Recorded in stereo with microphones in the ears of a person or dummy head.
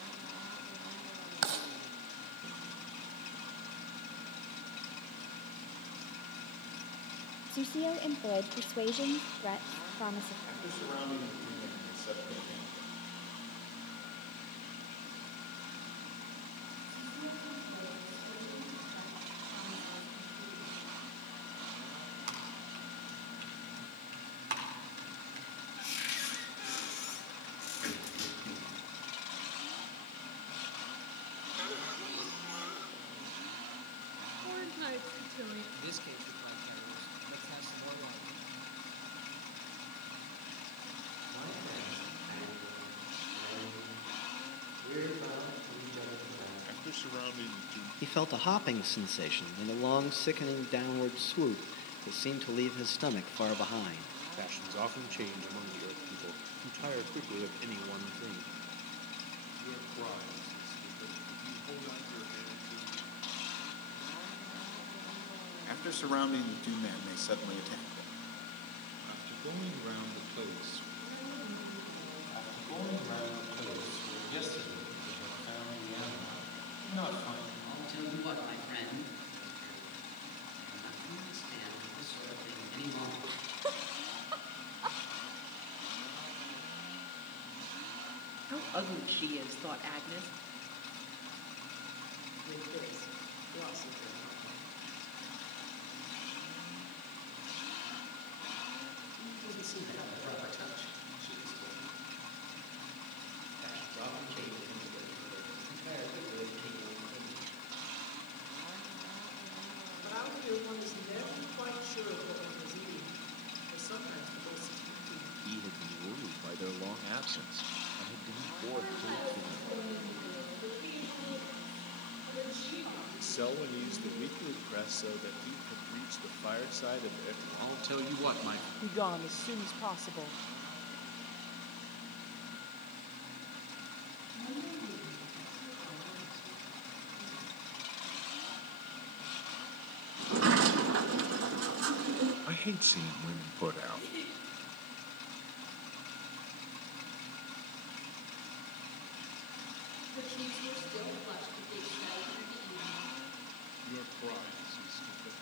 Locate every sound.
1.4 s writing: 60° right (ahead or behind), 2 m
7.5 s a woman speaking: 25° left (ahead or behind), 0.6 m
10.4 s a man speaking: 45° left (ahead or behind), 5 m
16.9 s a woman speaking: 90° right, 8.5 m
22.3 s typing on a keyboard: 50° right (ahead or behind), 4.5 m
25.8 s a cupboard door: 55° left (ahead or behind), 3 m
31.6 s a cough: 10° right (ahead or behind), 3.5 m
34.4 s a woman speaking: 55° right (ahead or behind), 0.9 m
35.7 s a man speaking: 80° right, 1.3 m
41.3 s a man speaking: 75° right (ahead or behind), 5 m
46.6 s a man speaking: 45° left (ahead or behind), 1.0 m
48.0 s a man speaking: 50° left (ahead or behind), 0.7 m
54.4 s a man speaking: 40° right (ahead or behind), 0.8 m
59.6 s a man speaking: 55° left (ahead or behind), 2.5 m
65.7 s a man speaking: 65° left (ahead or behind), 1.5 m
69.0 s a man speaking: 55° right (ahead or behind), 2.0 m
71.0 s a woman speaking: 75° right (ahead or behind), 9.5 m
72.3 s a man speaking: 30° left (ahead or behind), 7 m
77.5 s a man speaking: 50° left (ahead or behind), 10 m
83.2 s laughter: 25° right (ahead or behind), 0.6 m
88.5 s a woman speaking: 15° right (ahead or behind), 1.9 m
92.5 s a woman speaking: 60° left (ahead or behind), 4.5 m
99.2 s a man speaking: 65° left (ahead or behind), 10 m
103.6 s a man speaking: 40° right (ahead or behind), 7.5 m
110.0 s a woman speaking: 75° left (ahead or behind), 4 m
115.5 s a man speaking: 25° right (ahead or behind), 0.7 m
118.7 s a woman speaking: 60° right (ahead or behind), 7.5 m
123.2 s a man speaking: 55° left (ahead or behind), 1.2 m
127.4 s a man speaking: 80° right, 1.5 m
128.8 s a woman speaking: 20° left (ahead or behind), 0.7 m
134.3 s a woman speaking: 35° left (ahead or behind), 8.5 m
140.2 s a sliding door: 70° right (ahead or behind), 1.0 m
142.5 s a man speaking: 10° right (ahead or behind), 0.8 m
143.9 s a giggle: 55° left (ahead or behind), 4 m
150.1 s a woman speaking: 75° left (ahead or behind), 10 m
153.8 s a man speaking: 50° left (ahead or behind), 1.9 m